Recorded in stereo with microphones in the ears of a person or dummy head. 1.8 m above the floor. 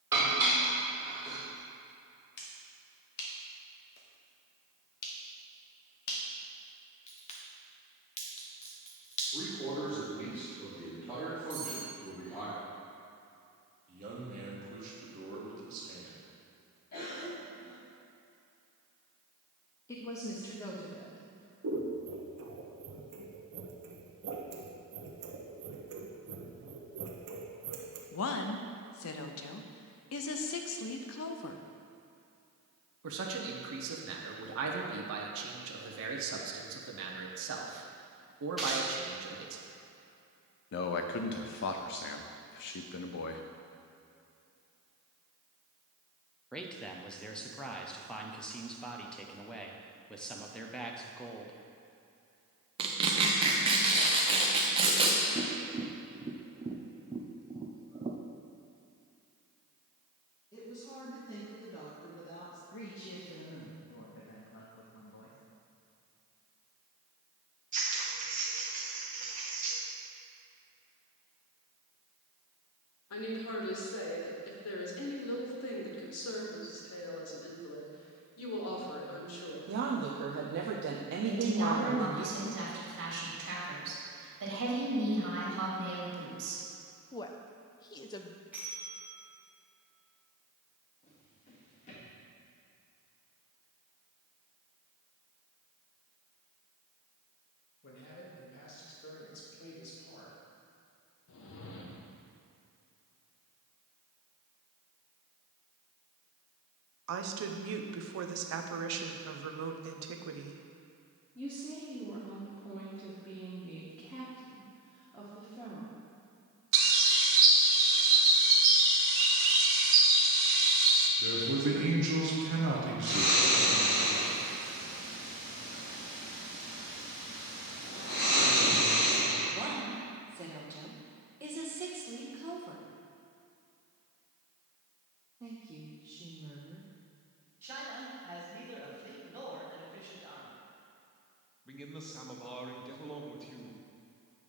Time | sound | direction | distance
0.1 | dishes clattering | 15° right (ahead or behind) | 2.0 m
2.4 | a finger snap | 55° left (ahead or behind) | 0.9 m
7.1 | a crack | 35° left (ahead or behind) | 0.8 m
9.3 | a man speaking | centre (ahead or behind) | 2.5 m
11.5 | cutlery clinking | 10° right (ahead or behind) | 1.7 m
13.9 | a man speaking | 45° right (ahead or behind) | 1.5 m
16.9 | a cough | 50° left (ahead or behind) | 1.2 m
19.9 | a woman speaking | 15° left (ahead or behind) | 0.7 m
21.6 | scissors | 80° right | 1.1 m
28.1 | a woman speaking | 75° left (ahead or behind) | 0.7 m
33.0 | a man speaking | 75° right (ahead or behind) | 1.0 m
38.6 | a gunshot | centre (ahead or behind) | 1.0 m
40.7 | a man speaking | 60° left (ahead or behind) | 0.5 m
46.5 | a man speaking | 5° left (ahead or behind) | 0.7 m
52.8 | tearing paper | 25° right (ahead or behind) | 0.7 m
55.4 | tapping | 20° right (ahead or behind) | 0.6 m
60.5 | a woman speaking | 20° left (ahead or behind) | 2 m
62.7 | a man speaking | 65° left (ahead or behind) | 0.9 m
67.7 | scissors | 40° right (ahead or behind) | 1.1 m
73.1 | a woman speaking | 85° left | 1.3 m
79.7 | a woman speaking | 60° right (ahead or behind) | 0.6 m
81.3 | a woman speaking | 70° right (ahead or behind) | 1.9 m
87.1 | a woman speaking | 20° left (ahead or behind) | 0.5 m
88.5 | a bell | 5° right (ahead or behind) | 1.2 m
91.0 | a drawer | 40° left (ahead or behind) | 1.7 m
97.8 | a man speaking | 55° left (ahead or behind) | 1.2 m
101.3 | a whoosh | 70° left (ahead or behind) | 0.7 m
107.1 | a woman speaking | 75° right (ahead or behind) | 0.7 m
111.3 | a woman speaking | 10° left (ahead or behind) | 1.0 m
116.7 | a bird | 70° right (ahead or behind) | 0.6 m
121.2 | a man speaking | 70° right (ahead or behind) | 1.1 m
123.0 | snoring | 50° left (ahead or behind) | 2 m
129.5 | a woman speaking | 15° right (ahead or behind) | 1.3 m
135.4 | a woman speaking | 20° right (ahead or behind) | 0.7 m
137.6 | a man speaking | 15° right (ahead or behind) | 2 m
141.7 | a man speaking | 5° left (ahead or behind) | 0.8 m